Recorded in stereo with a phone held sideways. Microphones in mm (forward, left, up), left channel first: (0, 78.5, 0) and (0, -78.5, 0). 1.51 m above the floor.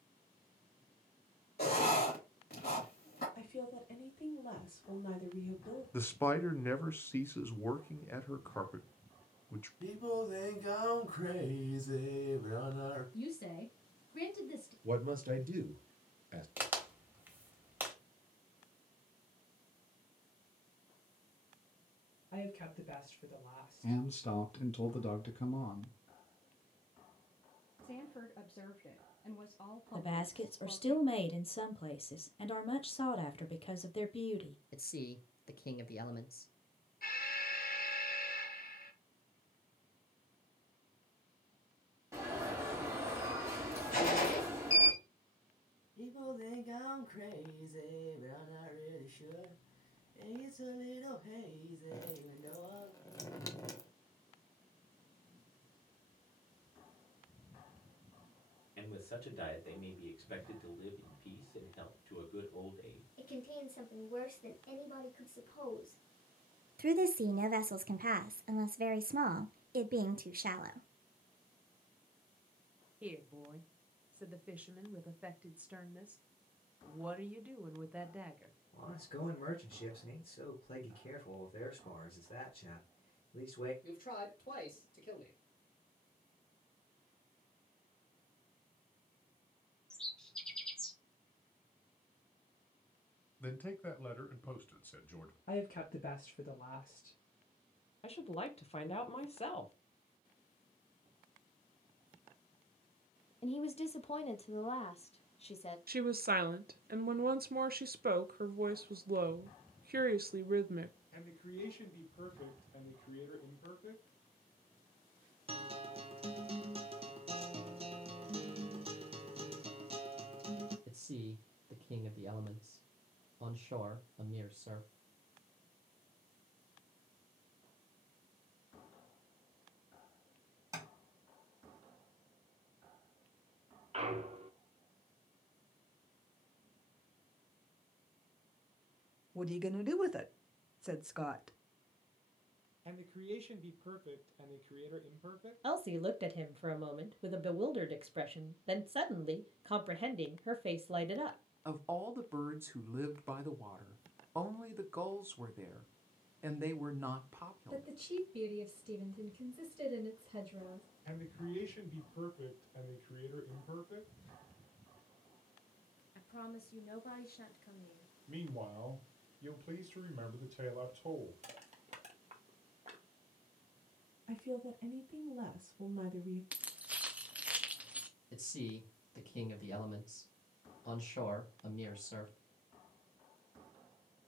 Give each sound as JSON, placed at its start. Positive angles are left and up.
{"t": 1.6, "sound": "writing", "side_deg": 75, "distance_m": 2.5}
{"t": 3.4, "sound": "a woman speaking", "side_deg": 65, "distance_m": 3.0}
{"t": 5.9, "sound": "a man speaking", "side_deg": 15, "distance_m": 0.6}
{"t": 9.8, "sound": "singing", "side_deg": 55, "distance_m": 3.0}
{"t": 13.1, "sound": "a woman speaking", "side_deg": 85, "distance_m": 1.9}
{"t": 14.8, "sound": "a man speaking", "side_deg": -60, "distance_m": 0.9}
{"t": 16.6, "sound": "a crack", "side_deg": -15, "distance_m": 1.3}
{"t": 22.3, "sound": "a woman speaking", "side_deg": 70, "distance_m": 1.9}
{"t": 23.8, "sound": "a man speaking", "side_deg": 45, "distance_m": 0.7}
{"t": 27.8, "sound": "a woman speaking", "side_deg": 35, "distance_m": 0.8}
{"t": 29.9, "sound": "a woman speaking", "side_deg": 40, "distance_m": 0.7}
{"t": 34.7, "sound": "a man speaking", "side_deg": 75, "distance_m": 0.7}
{"t": 37.0, "sound": "an alarm", "side_deg": 70, "distance_m": 0.8}
{"t": 42.1, "sound": "an alarm", "side_deg": -20, "distance_m": 1.4}
{"t": 43.9, "sound": "a gunshot", "side_deg": 60, "distance_m": 2.0}
{"t": 46.0, "sound": "singing", "side_deg": 55, "distance_m": 2.5}
{"t": 51.9, "sound": "dripping", "side_deg": 20, "distance_m": 0.7}
{"t": 58.8, "sound": "a man speaking", "side_deg": 75, "distance_m": 2.0}
{"t": 63.2, "sound": "a woman speaking", "side_deg": 65, "distance_m": 2.0}
{"t": 66.8, "sound": "a woman speaking", "side_deg": -70, "distance_m": 0.5}
{"t": 73.0, "sound": "a woman speaking", "side_deg": -10, "distance_m": 0.8}
{"t": 78.7, "sound": "a man speaking", "side_deg": 65, "distance_m": 1.6}
{"t": 83.8, "sound": "a man speaking", "side_deg": 65, "distance_m": 2.5}
{"t": 89.9, "sound": "a bird", "side_deg": 5, "distance_m": 0.9}
{"t": 93.4, "sound": "a man speaking", "side_deg": 10, "distance_m": 1.0}
{"t": 95.5, "sound": "a woman speaking", "side_deg": 60, "distance_m": 0.7}
{"t": 98.0, "sound": "a woman speaking", "side_deg": 40, "distance_m": 0.9}
{"t": 103.4, "sound": "a woman speaking", "side_deg": 40, "distance_m": 0.6}
{"t": 105.9, "sound": "a woman speaking", "side_deg": -75, "distance_m": 0.5}
{"t": 111.1, "sound": "a man speaking", "side_deg": 85, "distance_m": 2.0}
{"t": 115.5, "sound": "a guitar", "side_deg": -35, "distance_m": 0.7}
{"t": 120.9, "sound": "a man speaking", "side_deg": -45, "distance_m": 0.6}
{"t": 130.7, "sound": "tapping", "side_deg": -20, "distance_m": 1.1}
{"t": 133.9, "sound": "a clunk", "side_deg": -40, "distance_m": 0.5}
{"t": 139.3, "sound": "a woman speaking", "side_deg": -5, "distance_m": 0.5}
{"t": 142.8, "sound": "a man speaking", "side_deg": -40, "distance_m": 0.6}
{"t": 145.6, "sound": "a woman speaking", "side_deg": -40, "distance_m": 0.6}
{"t": 151.7, "sound": "a woman speaking", "side_deg": -15, "distance_m": 0.8}
{"t": 157.7, "sound": "a woman speaking", "side_deg": -40, "distance_m": 2.0}
{"t": 161.1, "sound": "a man speaking", "side_deg": 85, "distance_m": 2.5}
{"t": 166.2, "sound": "a woman speaking", "side_deg": 75, "distance_m": 0.9}
{"t": 168.3, "sound": "a man speaking", "side_deg": -50, "distance_m": 1.5}
{"t": 171.4, "sound": "crushing", "side_deg": -45, "distance_m": 1.0}
{"t": 174.3, "sound": "a woman speaking", "side_deg": -60, "distance_m": 1.5}
{"t": 176.5, "sound": "keys jangling", "side_deg": -10, "distance_m": 0.5}
{"t": 178.3, "sound": "a man speaking", "side_deg": 50, "distance_m": 2.0}